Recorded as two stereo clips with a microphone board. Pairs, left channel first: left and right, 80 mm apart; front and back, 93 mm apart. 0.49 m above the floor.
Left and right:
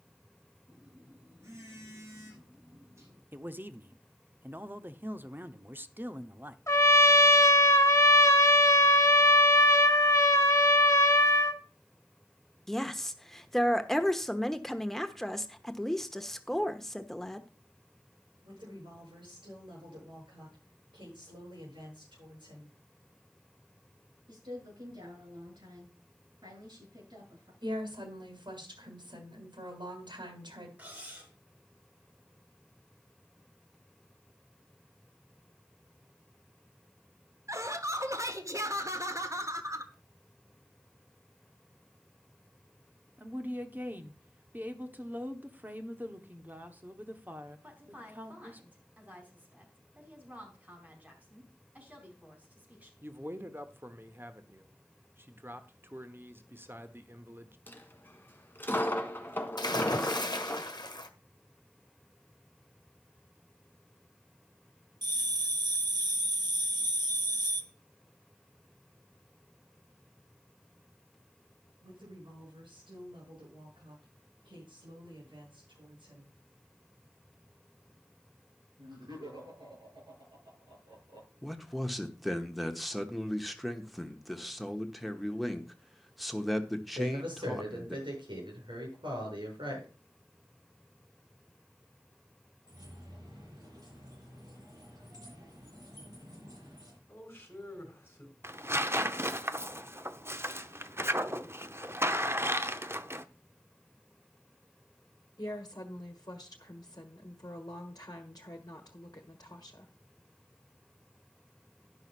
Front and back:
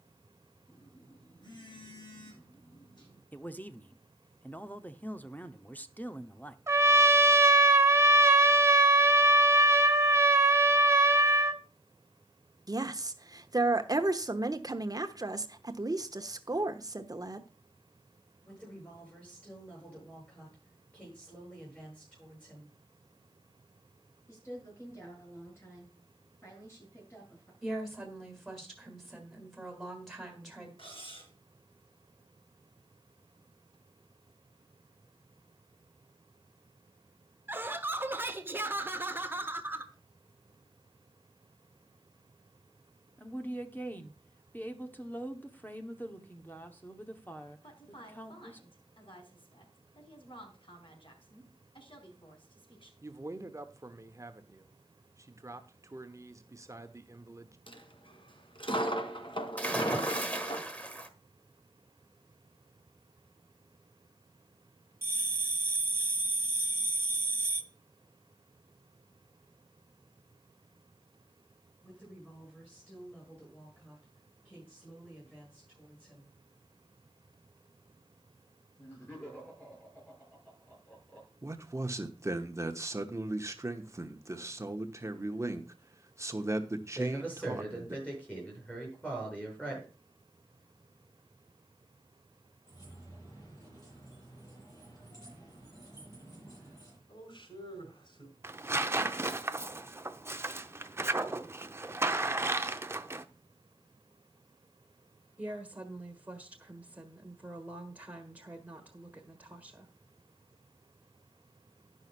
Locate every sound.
0.7 s a phone buzzing: 35° right, 5 m
3.3 s a man speaking: 50° right, 0.7 m
6.7 s a trumpet: 130° left, 0.9 m
12.7 s a woman speaking: 175° left, 1.0 m
18.4 s a woman speaking: 75° right, 9 m
24.3 s a woman speaking: 60° right, 7.5 m
27.6 s a woman speaking: 90° right, 3.5 m
30.8 s cutlery clinking: 20° right, 4.5 m
37.5 s laughter: 120° right, 1.2 m
43.2 s a woman speaking: 45° right, 1.3 m
47.6 s a woman speaking: 20° right, 4.5 m
53.0 s a man speaking: 140° right, 1.0 m
57.7 s a dropped coin: 25° left, 1.5 m
59.6 s a splash: 75° left, 1.5 m
65.0 s a bell: 115° right, 1.1 m
71.8 s a woman speaking: 75° right, 8 m
78.8 s laughter: 70° right, 9 m
81.4 s a man speaking: straight behind, 1.1 m
87.0 s a man speaking: 75° right, 7.5 m
92.6 s keys jangling: 50° right, 7.5 m
97.1 s a man speaking: 25° left, 4 m
98.4 s tearing paper: 130° right, 0.6 m
105.4 s a woman speaking: 110° left, 1.4 m